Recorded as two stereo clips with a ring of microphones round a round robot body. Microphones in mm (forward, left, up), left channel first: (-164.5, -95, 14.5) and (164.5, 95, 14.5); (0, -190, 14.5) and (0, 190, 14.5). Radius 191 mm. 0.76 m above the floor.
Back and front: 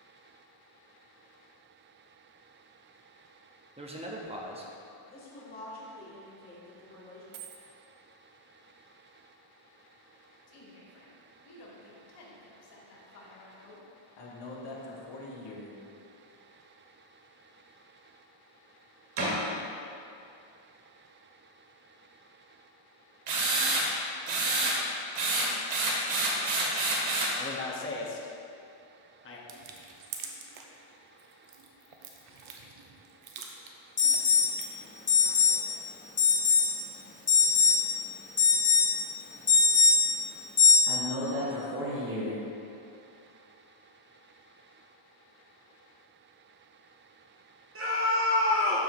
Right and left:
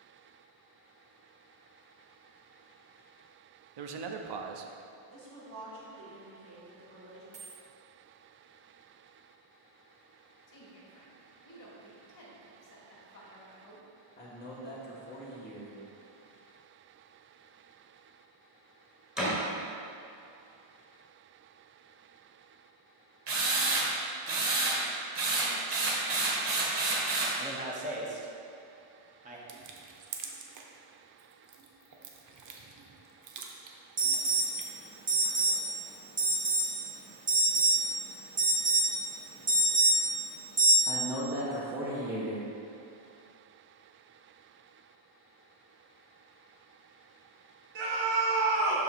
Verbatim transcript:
There was another pause. This would logically indicate that the relationship. You don't need Teddy to set that fire out. I've known that for forty years. I don't know how to say this. I. I've known that for forty years. No!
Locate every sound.
3.8 s a man speaking: 105° left, 0.7 m
5.1 s a woman speaking: 145° left, 2 m
7.3 s a dropped coin: 25° left, 0.5 m
10.5 s a woman speaking: 130° right, 2 m
14.2 s a man speaking: 155° right, 1.7 m
19.2 s a door slam: straight ahead, 2 m
23.3 s a drill: 30° left, 1.5 m
27.4 s a man speaking: 160° left, 1.1 m
29.5 s crushing: 45° left, 0.8 m
34.0 s an alarm: 150° left, 1.1 m
40.9 s a man speaking: 15° left, 1.1 m
47.8 s a scream: 85° left, 2.0 m